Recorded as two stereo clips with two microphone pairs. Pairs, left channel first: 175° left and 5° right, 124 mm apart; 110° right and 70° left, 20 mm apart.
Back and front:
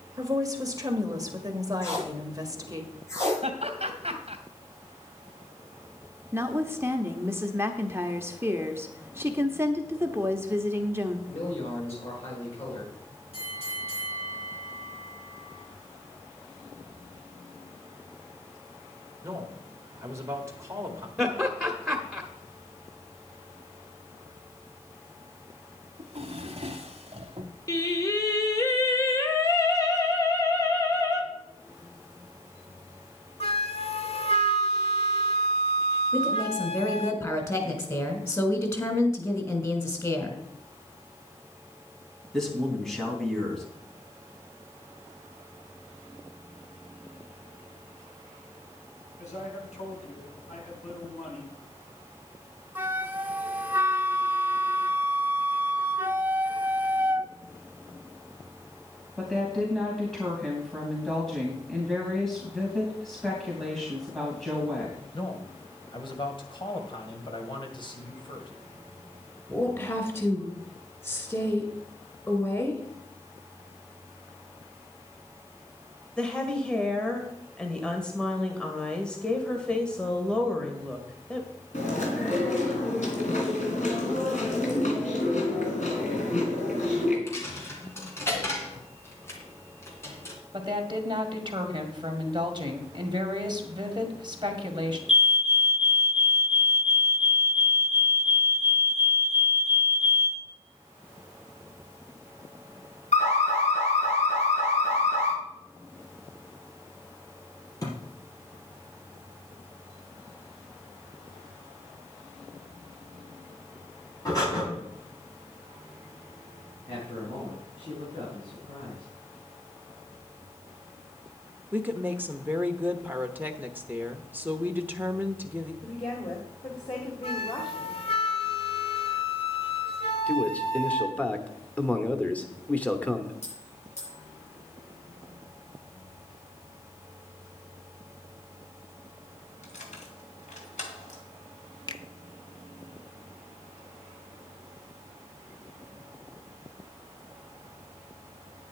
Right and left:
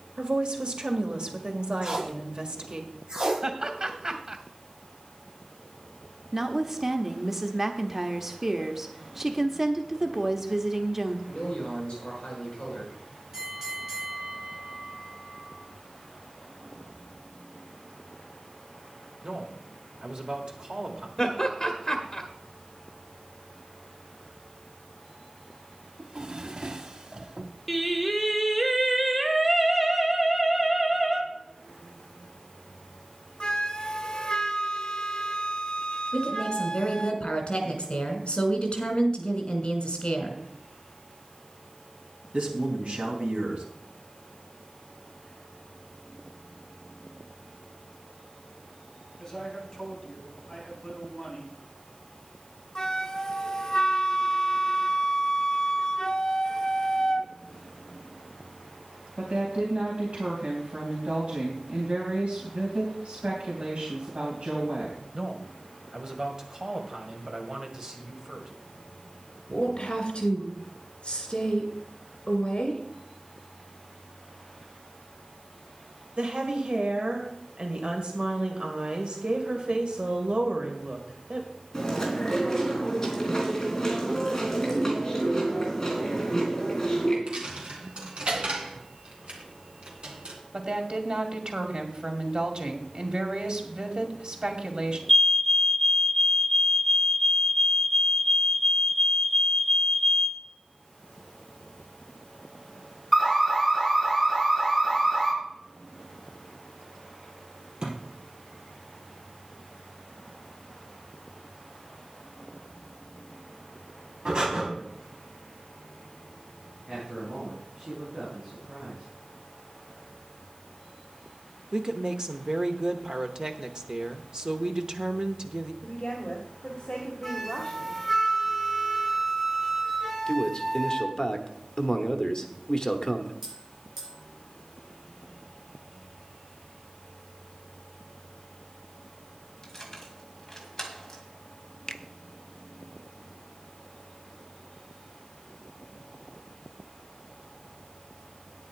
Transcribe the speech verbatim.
Her voice was tremulous with anxiety and investigation. Notwithstanding Missus McIntyre's fears, she consented to the boys visiting Joan. Your yarns are highly colored. No, I was about to call upon you. We could make some very good pyrotechnics there, so we determined to give the Indians a scare. This woman shall be yours. As I have told you, I have little money. But that did not deter him from indulging in various vivid speculations about Joe Wegg. No. I was about to call upon him, but I wanted to see you first. Won't have to stay away? The heavy hair and the unsmiling eyes gave her face a lowering look. That but that did not deter him from indulging in various vivid speculations. After a moment, she looked up in surprise. We could make some very good pyrotechnics there, so we determined to give the... To begin with, for the sake of being Russian. To which initial fact, among others, we shall come.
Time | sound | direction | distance
0.2 | a woman speaking | 50° left | 1.7 m
1.8 | tape being pulled | 105° left | 3.5 m
3.4 | laughter | 25° left | 2 m
6.3 | a woman speaking | 25° left | 1.0 m
11.3 | a man speaking | 155° right | 6 m
13.3 | a bell | 135° left | 4.5 m
19.2 | a man speaking | 50° left | 2 m
21.2 | laughter | 85° right | 1.3 m
26.0 | a drawer | 30° left | 1.2 m
27.7 | singing | 160° left | 1.4 m
33.4 | a flute | 155° right | 0.8 m
36.1 | a woman speaking | 125° right | 2.5 m
42.3 | a man speaking | 85° left | 3.5 m
49.2 | a man speaking | straight behind | 4 m
52.8 | a flute | 70° right | 0.7 m
59.2 | a woman speaking | 85° left | 3 m
65.1 | a man speaking | 130° left | 2 m
69.5 | a woman speaking | 120° right | 2.5 m
76.2 | a woman speaking | 90° left | 1.8 m
81.7 | chewing | straight behind | 3 m
87.3 | a dropped coin | 105° left | 3 m
90.5 | a woman speaking | 40° left | 2 m
95.1 | a fire alarm | 170° right | 2.5 m
103.1 | an alarm | 165° left | 4 m
107.8 | a thud | 115° left | 4 m
114.2 | breathing | 115° left | 4 m
116.9 | a man speaking | 135° left | 5 m
121.7 | a woman speaking | 60° left | 0.9 m
125.8 | a woman speaking | 145° right | 1.8 m
127.2 | a flute | 165° left | 1.4 m
130.3 | a man speaking | 115° right | 1.1 m
133.4 | a bell | 145° left | 6 m
139.6 | keys jangling | straight behind | 2 m
141.9 | a finger snap | 150° right | 0.6 m